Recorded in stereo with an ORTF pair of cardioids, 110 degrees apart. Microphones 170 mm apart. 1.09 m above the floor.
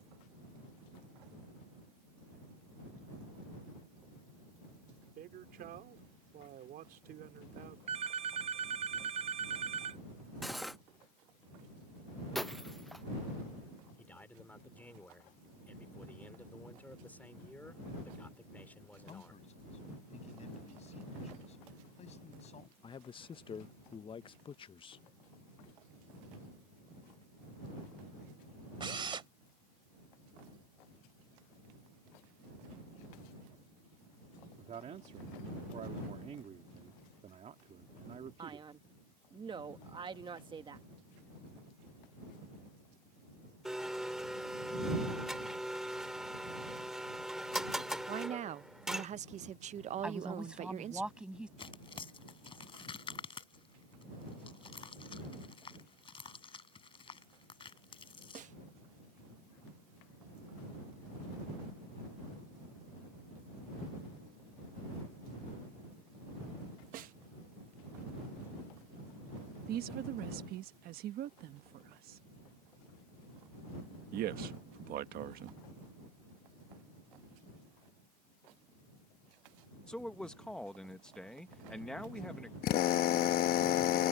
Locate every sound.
5.2 s a man speaking: 65° right
7.9 s a phone ringing: 40° right
10.4 s cutlery clinking: straight ahead
12.3 s breaking glass: 5° left
14.0 s a man speaking: 10° left
19.1 s a man speaking: 45° left
22.8 s a man speaking: 35° left
28.8 s a drill: 30° right
34.6 s a man speaking: 45° right
38.4 s a man speaking: 30° right
43.6 s a blender: straight ahead
48.1 s a woman speaking: 45° right
50.0 s a woman speaking: 5° right
51.6 s tearing paper: 35° left
58.4 s a snare drum: 50° right
66.9 s a snare drum: 60° right
69.7 s a woman speaking: 65° right
74.1 s a man speaking: 65° right
79.9 s a man speaking: 5° left
82.6 s a drill: 65° left